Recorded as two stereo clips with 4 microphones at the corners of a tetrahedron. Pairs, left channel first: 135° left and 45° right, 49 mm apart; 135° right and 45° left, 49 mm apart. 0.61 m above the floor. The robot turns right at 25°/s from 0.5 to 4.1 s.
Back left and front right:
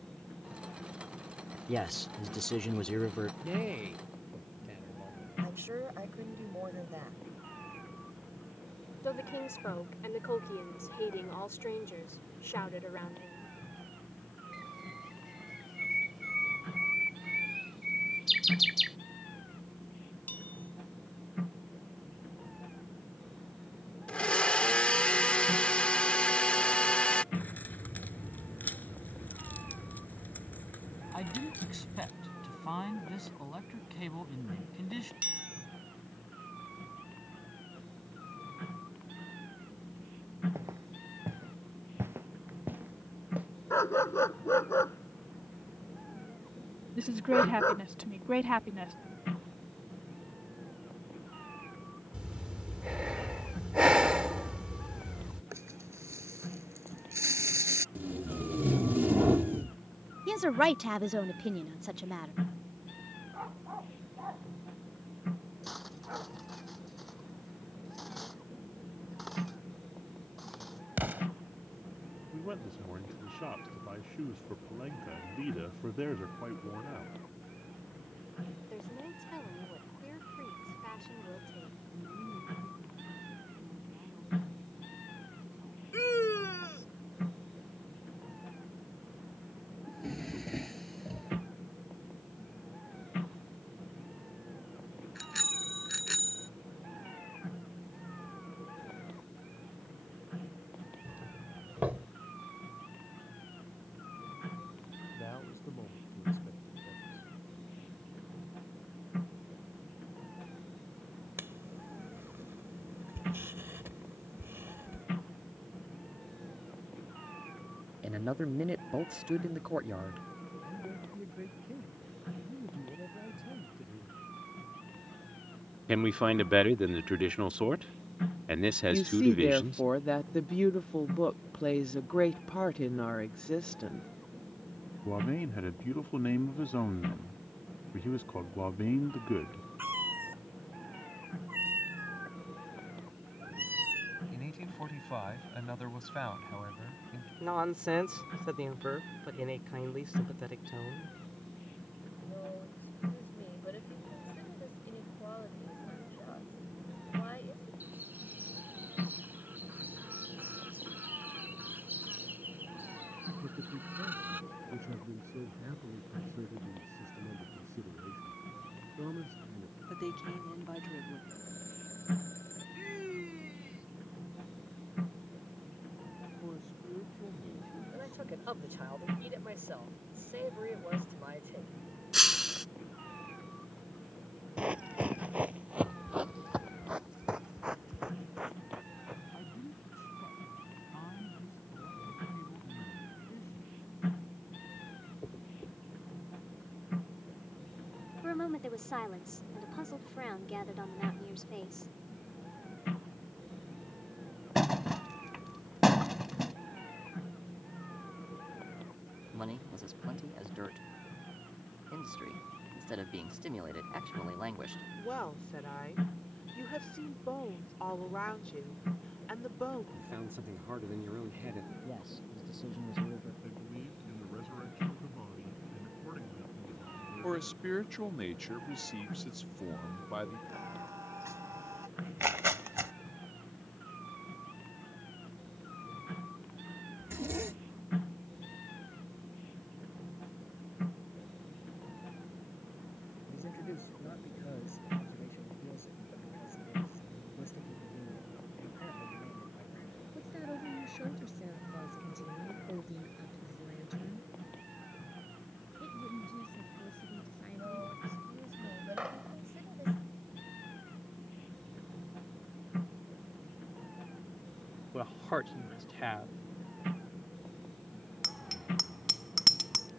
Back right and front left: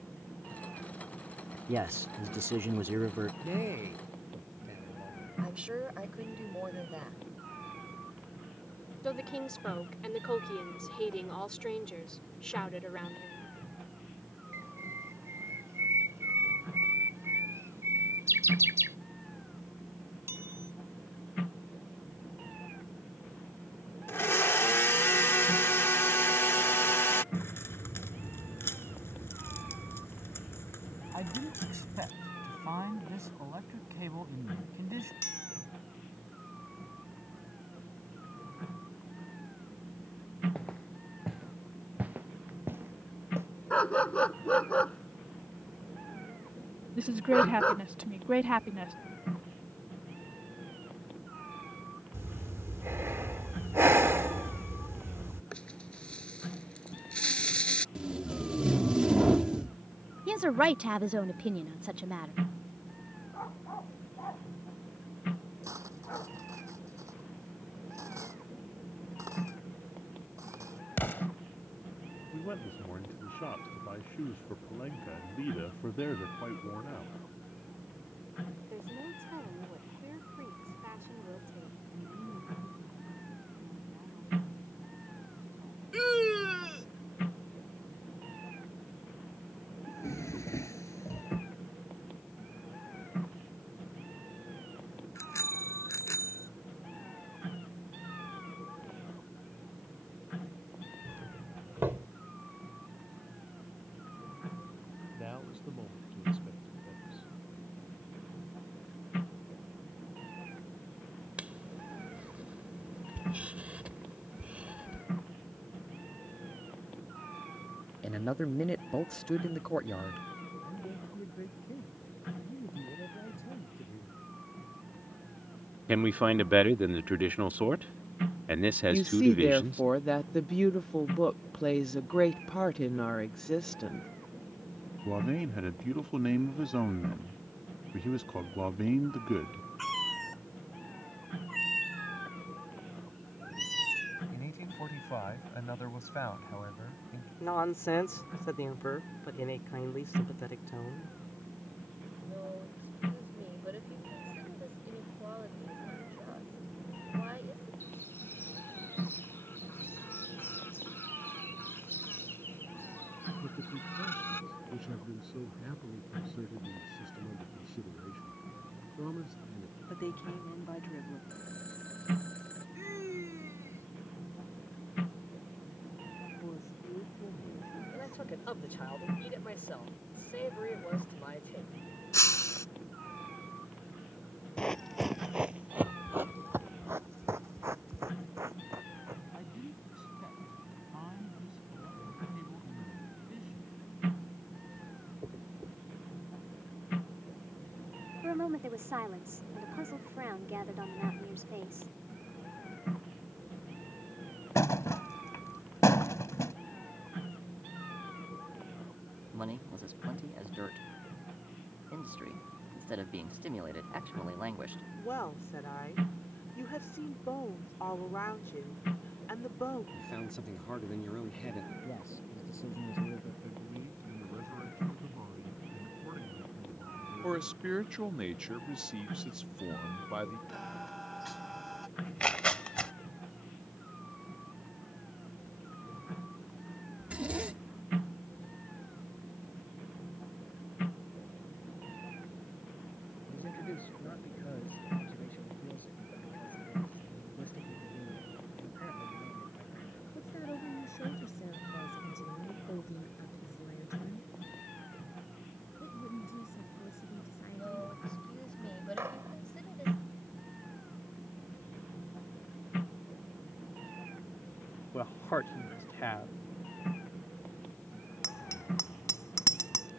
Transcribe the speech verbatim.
Yes, his decision was irreversible. Nay. I'm sure I couldn't do more than that. So the king spoke, and the Colchians, hating all strangers, shouted around him. I didn't expect to find this electric cable in mint condition. This is great happiness to me, great happiness. He has a right to have his own opinion on such a matter. We went this morning to the shops to buy shoes for Polenka and Lita, for theirs are quite worn out. There's no telling what queer freaks fashion will take. Now is the moment to expect events. In another minute, both stood in the courtyard. I'm going to be a great king. You will do whatever I tell you to do. Can we find a better than the traditional sort? And this has you two see, divisions. Therefore, that the beautiful book plays a great part in our existence. Guavain had a beautiful name of his own then, for he was called Guavain the Good. In eighteen forty-five, another was found, however. In... Nonsense, said the Emperor, but in a kindly, sympathetic tone. No, excuse me, but if you consider this inequality is unjust, why is it? But the precautions, which have been so happily concerted in the system under consideration, promised an... But they came in by driblets. For a spiritual nature... Then I took it of the child and eat it myself, and savory it was to my taste. I didn't expect to find this electric cable in mint condition. For a moment there was silence, and a puzzled frown gathered on the mountaineer's face. Money was as plenty as dirt. Industry, instead of being stimulated, actually languished. Well, said I, you have seen bones all around you, and the bone... You found something harder than your own head. Yes, his decision was irreversible. They believed in the resurrection of the body, and accordingly embalmed their For dead. A spiritual nature receives its form by the... It is introduced not because observation reveals it, but because it is linguistically convenient, and apparently demanded by grammar. What's that over your shoulder? Santa Claus continued, holding up his lantern. It wouldn't do, said Felicity decidedly. No, excuse me, but if you consider this... What a heart he must have.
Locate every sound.
1.7 s a man speaking: 35° left; by 3.3 s 80° left
3.4 s a man speaking: 15° left; by 5.3 s 30° left
5.4 s a woman speaking: 20° right
9.0 s a woman speaking: 150° left
14.5 s a bird: 40° left
20.3 s a chime: 80° left
24.1 s a blender: 165° right
27.3 s keys jangling: 170° right
31.1 s a man speaking: 50° left
35.2 s a chime: 110° right
40.5 s footsteps: 65° right; by 43.5 s 15° left
43.7 s a dog barking: 160° left
47.0 s a woman speaking: 5° left
52.1 s breathing: 25° left
55.5 s a rattle: 65° right
58.0 s tape being pulled: 15° right
60.3 s a woman speaking: 30° left
63.3 s a dog barking: 100° right
65.6 s cutlery clinking: 45° left
71.0 s an explosion: 95° right
72.3 s a man speaking: 120° right
78.7 s a woman speaking: 60° left
81.9 s a woman speaking: 10° left
85.9 s a scream: 125° left
89.9 s a drawer: 140° right
95.2 s a bicycle bell: 140° right
101.0 s a doorbell: 10° left
105.1 s a man speaking: 115° left
111.4 s writing: 15° right
118.0 s a man speaking: 80° right
120.6 s a man speaking: 120° right
125.9 s a man speaking: 10° left
128.9 s a woman speaking: 160° left
135.1 s a man speaking: 115° left
139.8 s a cat meowing: 50° right
144.3 s a man speaking: 145° right
147.4 s a man speaking: 110° right
152.2 s a woman speaking: 90° left
157.8 s a bird: 95° right
163.4 s a man speaking: 35° right
169.9 s a woman speaking: 150° right
171.3 s a phone ringing: 155° left
172.8 s a scream: 25° left
176.4 s a man speaking: 135° right
177.9 s a man speaking: 85° right
182.1 s breaking glass: 125° right
184.6 s running footsteps: 85° right; by 189.2 s 30° left
189.3 s a man speaking: 120° left
195.2 s a dropped coin: 75° left
198.2 s a woman speaking: 60° left
204.6 s a thud: 130° right
209.3 s a man speaking: 15° left
215.0 s a woman speaking: 160° right
219.9 s a man speaking: 65° right
221.8 s a man speaking: 130° right
223.4 s a man speaking: 40° left
227.2 s a man speaking: 70° left
230.5 s singing: 45° right
232.0 s tearing paper: 70° right
237.0 s a zipper: 15° right
243.3 s a man speaking: 170° left
250.2 s a woman speaking: 130° right
255.8 s a woman speaking: 155° right
257.5 s a woman speaking: 65° right
259.0 s a gunshot: 25° left
264.9 s a man speaking: 140° right
268.2 s a bicycle bell: 130° right